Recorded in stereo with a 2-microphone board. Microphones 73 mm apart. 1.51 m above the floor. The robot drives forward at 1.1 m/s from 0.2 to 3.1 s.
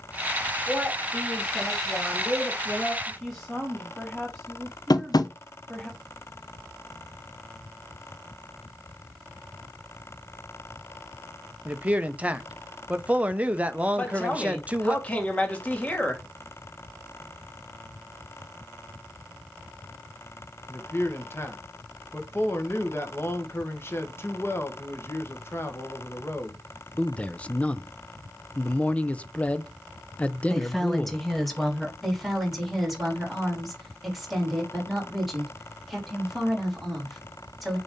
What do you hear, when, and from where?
0.7 s a woman speaking: 5° left (ahead or behind), 3.5 m; by 3.0 s 20° left (ahead or behind), 1.0 m
3.1 s a woman speaking: centre (ahead or behind), 2.5 m
4.9 s tapping: 65° left (ahead or behind), 0.6 m
11.7 s a man speaking: 20° right (ahead or behind), 0.7 m
14.0 s a man speaking: 20° left (ahead or behind), 2 m
20.7 s a man speaking: 35° left (ahead or behind), 1.3 m
27.0 s a man speaking: 20° left (ahead or behind), 0.6 m
30.5 s a woman speaking: centre (ahead or behind), 1.7 m
32.0 s a woman speaking: centre (ahead or behind), 3 m